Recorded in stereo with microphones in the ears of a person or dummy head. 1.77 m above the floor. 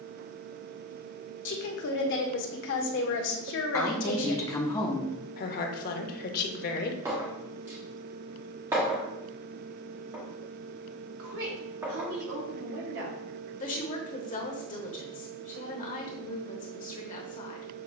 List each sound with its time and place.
1.4 s a woman speaking: 60° left (ahead or behind), 0.8 m
3.7 s a woman speaking: 20° left (ahead or behind), 0.6 m
5.4 s a woman speaking: 55° left (ahead or behind), 0.7 m
7.0 s a clink: 15° right (ahead or behind), 0.9 m
11.2 s a woman speaking: 55° right (ahead or behind), 1.0 m
13.6 s a woman speaking: 40° left (ahead or behind), 0.9 m